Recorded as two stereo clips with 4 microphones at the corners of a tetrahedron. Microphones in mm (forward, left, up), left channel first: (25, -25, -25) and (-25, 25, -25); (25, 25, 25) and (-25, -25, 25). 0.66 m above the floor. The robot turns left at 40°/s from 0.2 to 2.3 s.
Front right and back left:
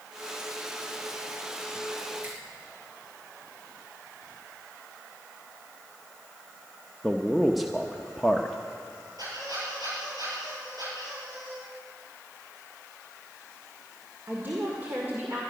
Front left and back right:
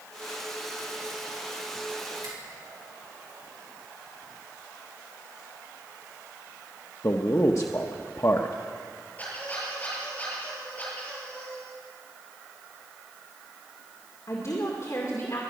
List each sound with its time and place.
2.2 s a finger snap: 160° right, 6 m; by 2.4 s 165° right, 6 m
7.0 s a man speaking: 45° left, 0.7 m
9.2 s a squeak: 115° left, 6.5 m
14.3 s a woman speaking: 80° left, 2 m